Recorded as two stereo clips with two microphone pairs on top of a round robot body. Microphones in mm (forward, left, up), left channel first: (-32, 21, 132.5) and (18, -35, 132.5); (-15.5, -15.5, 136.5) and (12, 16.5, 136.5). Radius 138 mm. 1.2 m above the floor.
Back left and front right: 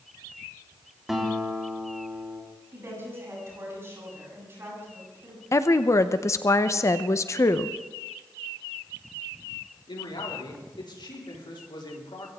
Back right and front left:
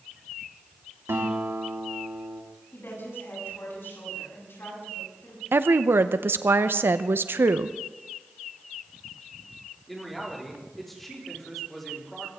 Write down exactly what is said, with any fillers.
He bent his head toward his shoulder and tried to look pitiful. Every word that the squire said was true. In reality, its chief interest was in progress.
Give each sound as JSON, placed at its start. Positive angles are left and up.
{"t": 1.1, "sound": "a guitar", "azimuth_deg": 35, "distance_m": 4.0}
{"t": 2.7, "sound": "a woman speaking", "azimuth_deg": -105, "distance_m": 9.0}
{"t": 5.5, "sound": "a woman speaking", "azimuth_deg": 80, "distance_m": 0.7}
{"t": 9.9, "sound": "a man speaking", "azimuth_deg": 140, "distance_m": 4.0}